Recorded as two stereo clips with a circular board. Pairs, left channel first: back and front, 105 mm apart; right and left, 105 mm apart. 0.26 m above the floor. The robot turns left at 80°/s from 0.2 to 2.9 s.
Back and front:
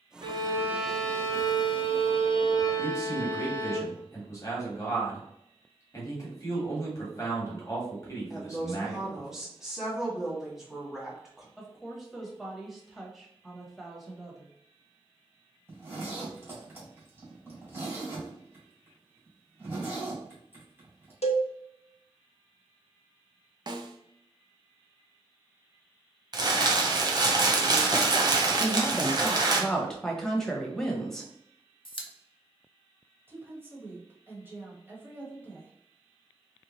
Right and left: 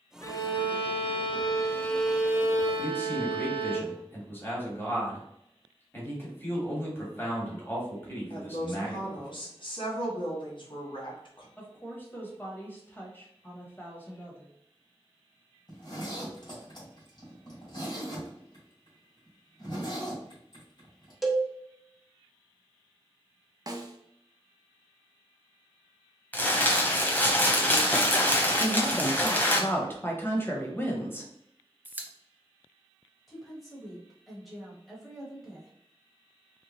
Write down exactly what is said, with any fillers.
He had seen a great vision, and was as a god, and he could feel only profound and awful pity for this maggot. At Los Panos, several buildings were wrecked. Of course, those bodies touch on a thousand others. He had been tossed about by contrary winds. Two pence a week and jam every other day.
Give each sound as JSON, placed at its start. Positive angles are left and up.
{"t": 0.2, "sound": "a violin", "azimuth_deg": -35, "distance_m": 0.6}
{"t": 2.8, "sound": "a man speaking", "azimuth_deg": -135, "distance_m": 1.4}
{"t": 8.3, "sound": "a woman speaking", "azimuth_deg": -85, "distance_m": 1.6}
{"t": 11.6, "sound": "a woman speaking", "azimuth_deg": -85, "distance_m": 1.0}
{"t": 15.7, "sound": "a zipper", "azimuth_deg": -60, "distance_m": 2.0}
{"t": 21.2, "sound": "a cowbell", "azimuth_deg": 180, "distance_m": 0.5}
{"t": 23.7, "sound": "a snare drum", "azimuth_deg": 40, "distance_m": 0.5}
{"t": 26.3, "sound": "crumpling", "azimuth_deg": -25, "distance_m": 0.8}
{"t": 28.6, "sound": "a woman speaking", "azimuth_deg": -105, "distance_m": 0.9}
{"t": 31.9, "sound": "a pop", "azimuth_deg": 160, "distance_m": 0.6}
{"t": 33.3, "sound": "a woman speaking", "azimuth_deg": -5, "distance_m": 1.2}